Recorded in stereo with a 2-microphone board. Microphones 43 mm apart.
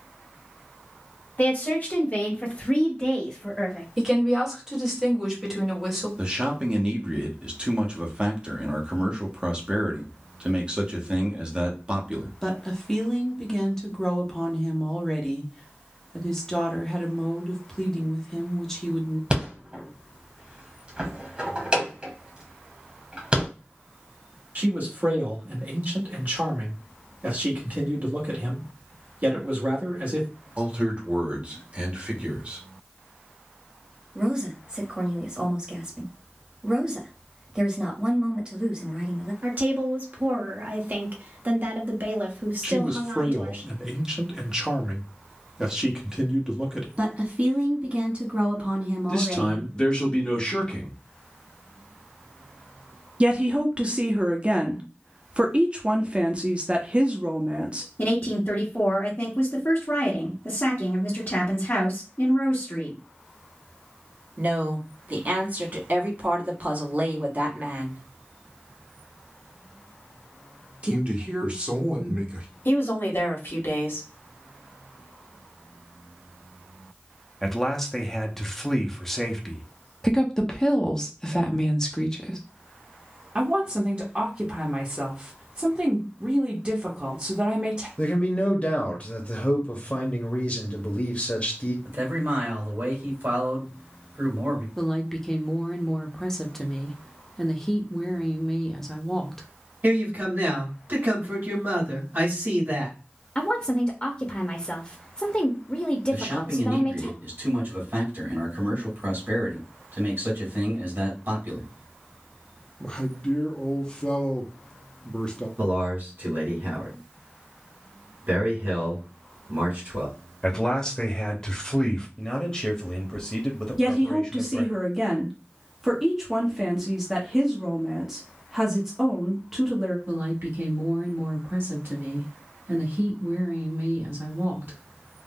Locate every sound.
1.4 s a woman speaking: 45° left (ahead or behind), 1.3 m; by 3.9 s 10° left (ahead or behind), 1.5 m
4.0 s a woman speaking: 10° right (ahead or behind), 1.3 m
6.2 s a man speaking: 25° right (ahead or behind), 0.7 m
12.4 s a woman speaking: 10° left (ahead or behind), 1.0 m
19.3 s a rattle: 25° right (ahead or behind), 1.1 m
24.6 s a man speaking: 45° right (ahead or behind), 1.6 m
30.6 s a man speaking: 30° right (ahead or behind), 1.1 m
34.1 s a woman speaking: 25° right (ahead or behind), 1.3 m
39.4 s a woman speaking: 45° right (ahead or behind), 1.0 m
42.6 s a man speaking: 15° right (ahead or behind), 0.9 m
47.0 s a woman speaking: 35° right (ahead or behind), 1.5 m
49.1 s a man speaking: 20° left (ahead or behind), 1.3 m
53.2 s a woman speaking: 25° right (ahead or behind), 0.5 m
58.0 s a woman speaking: 50° left (ahead or behind), 1.1 m
64.4 s a woman speaking: 45° right (ahead or behind), 1.5 m
70.8 s a man speaking: 30° right (ahead or behind), 0.9 m
72.7 s a woman speaking: 65° left (ahead or behind), 1.2 m
77.4 s a man speaking: 5° left (ahead or behind), 0.6 m
80.0 s a woman speaking: 15° left (ahead or behind), 0.7 m
83.3 s a woman speaking: 30° right (ahead or behind), 0.8 m
88.0 s a man speaking: 30° left (ahead or behind), 0.7 m
91.8 s a man speaking: 70° right (ahead or behind), 1.6 m
94.8 s a woman speaking: 5° left (ahead or behind), 0.5 m
99.8 s a man speaking: 55° right (ahead or behind), 1.7 m
103.3 s a woman speaking: 20° left (ahead or behind), 0.6 m
106.1 s a man speaking: 60° right (ahead or behind), 1.8 m
112.8 s a man speaking: 20° left (ahead or behind), 0.6 m
115.6 s a man speaking: 50° right (ahead or behind), 1.7 m
120.4 s a man speaking: 15° left (ahead or behind), 0.7 m
122.2 s a man speaking: 15° left (ahead or behind), 0.7 m
123.8 s a woman speaking: 5° right (ahead or behind), 0.8 m
130.1 s a woman speaking: 65° right (ahead or behind), 1.9 m